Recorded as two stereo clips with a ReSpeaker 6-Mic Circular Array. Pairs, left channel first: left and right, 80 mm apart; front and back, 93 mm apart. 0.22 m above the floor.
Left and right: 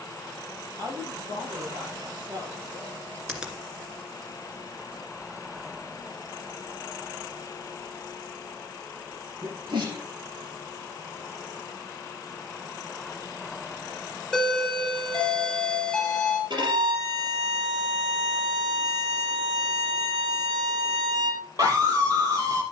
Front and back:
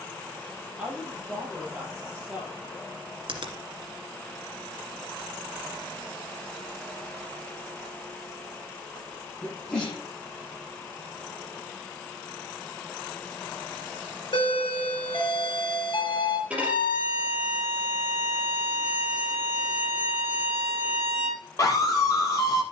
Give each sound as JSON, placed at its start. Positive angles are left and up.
{"t": 0.8, "sound": "a woman speaking", "azimuth_deg": -105, "distance_m": 6.0}
{"t": 3.3, "sound": "a finger snap", "azimuth_deg": -170, "distance_m": 2.0}
{"t": 9.4, "sound": "a sneeze", "azimuth_deg": -90, "distance_m": 6.5}
{"t": 14.3, "sound": "a doorbell", "azimuth_deg": 10, "distance_m": 3.0}
{"t": 16.5, "sound": "a violin", "azimuth_deg": -105, "distance_m": 3.5}
{"t": 21.6, "sound": "a scream", "azimuth_deg": -55, "distance_m": 5.0}